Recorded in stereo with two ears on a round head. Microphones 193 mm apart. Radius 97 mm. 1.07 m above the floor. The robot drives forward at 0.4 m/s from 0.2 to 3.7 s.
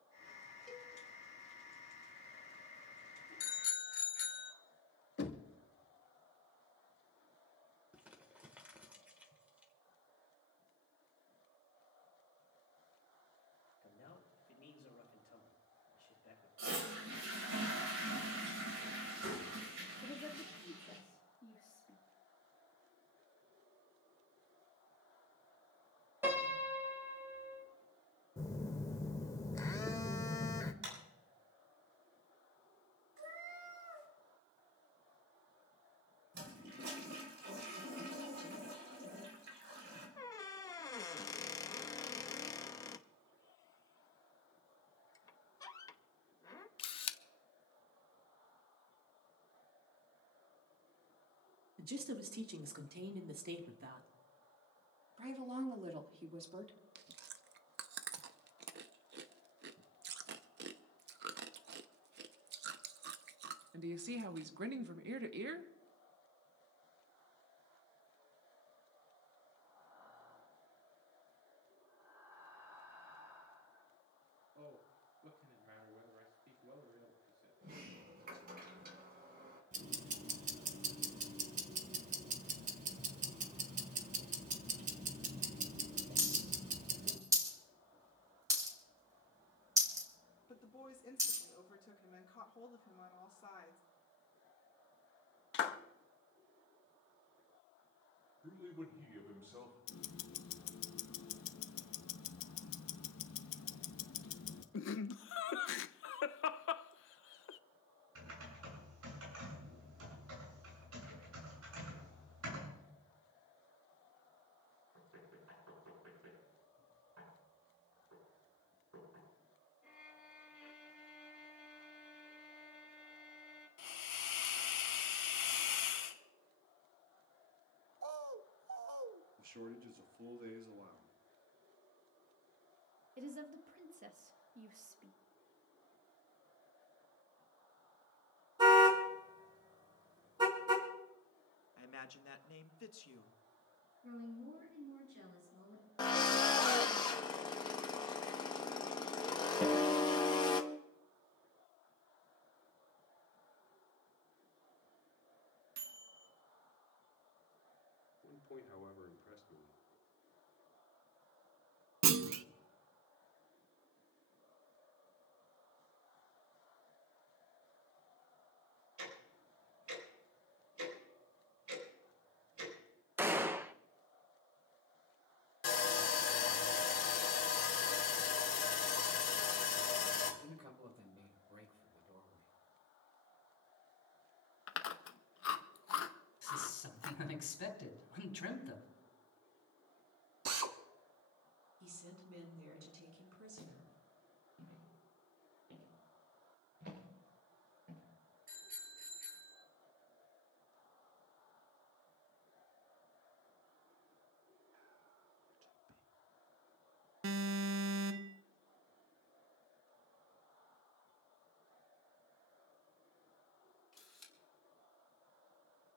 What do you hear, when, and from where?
0.7 s a cowbell: centre (ahead or behind), 3 m
3.4 s a bicycle bell: 50° left (ahead or behind), 2.5 m; by 4.5 s 55° left (ahead or behind), 2.5 m
5.2 s knocking: 55° left (ahead or behind), 1.6 m
7.9 s crumpling: 5° right (ahead or behind), 1.5 m
13.8 s a man speaking: 45° left (ahead or behind), 4 m
16.6 s a toilet flushing: 65° right (ahead or behind), 5 m
20.0 s a woman speaking: 20° left (ahead or behind), 1.6 m
26.2 s a piano: 10° right (ahead or behind), 5.5 m
28.4 s a phone buzzing: 15° left (ahead or behind), 0.9 m
30.8 s a clap: 60° right (ahead or behind), 6.5 m
33.2 s a cat meowing: 70° right (ahead or behind), 3.5 m
36.3 s a toilet flushing: 50° right (ahead or behind), 3.5 m
40.2 s a squeak: 15° left (ahead or behind), 0.6 m
46.8 s a camera shutter: 25° left (ahead or behind), 0.6 m
51.8 s a woman speaking: 45° right (ahead or behind), 1.6 m
55.2 s a woman speaking: 30° right (ahead or behind), 2.0 m
57.0 s chewing: 50° right (ahead or behind), 0.7 m
63.7 s a woman speaking: 50° right (ahead or behind), 1.0 m
69.5 s breathing: 15° right (ahead or behind), 3.5 m
74.5 s a man speaking: 50° right (ahead or behind), 1.9 m
77.6 s a sliding door: 45° right (ahead or behind), 2.5 m
79.7 s ticking: 35° right (ahead or behind), 1.6 m
86.2 s a dropped coin: 15° right (ahead or behind), 3.5 m
90.5 s a woman speaking: 25° left (ahead or behind), 1.7 m
95.5 s a clap: 55° left (ahead or behind), 1.6 m
98.4 s a man speaking: 15° right (ahead or behind), 3 m
99.9 s ticking: 70° left (ahead or behind), 0.9 m
104.7 s laughter: 60° left (ahead or behind), 0.5 m
108.2 s typing on a keyboard: 75° right (ahead or behind), 7.5 m
115.0 s knocking: 75° right (ahead or behind), 10 m
119.8 s a violin: 5° right (ahead or behind), 4.5 m
123.8 s a hiss: 60° left (ahead or behind), 1.7 m
128.0 s a bird: 75° right (ahead or behind), 0.6 m
129.4 s a man speaking: 45° right (ahead or behind), 1.5 m
133.2 s a woman speaking: 35° right (ahead or behind), 1.2 m
138.6 s a car horn: 20° right (ahead or behind), 4.5 m
141.8 s a man speaking: 70° left (ahead or behind), 1.2 m
144.0 s a woman speaking: 50° right (ahead or behind), 8 m
146.0 s a drill: 20° left (ahead or behind), 1.0 m
149.6 s a guitar: centre (ahead or behind), 0.8 m
155.8 s a microwave: 45° right (ahead or behind), 1.4 m
158.2 s a man speaking: 50° left (ahead or behind), 2.5 m
162.0 s a clunk: 65° right (ahead or behind), 0.6 m
169.0 s ticking: 70° right (ahead or behind), 4.5 m
173.2 s a gunshot: 10° right (ahead or behind), 0.5 m
175.6 s sawing: 45° left (ahead or behind), 3.5 m
180.4 s a man speaking: 30° right (ahead or behind), 4 m
184.7 s chewing: 70° left (ahead or behind), 1.0 m
186.4 s a man speaking: 70° left (ahead or behind), 3.5 m
190.4 s a drill: 80° right, 1.2 m
191.8 s a woman speaking: 75° right (ahead or behind), 6.5 m
193.6 s footsteps: 75° right (ahead or behind), 6 m; by 198.0 s 45° right (ahead or behind), 9 m
198.5 s a bicycle bell: 45° right (ahead or behind), 9.5 m
204.7 s whispering: 70° right (ahead or behind), 1.0 m
207.2 s an alarm: 65° right (ahead or behind), 0.7 m
213.9 s a camera shutter: centre (ahead or behind), 5.5 m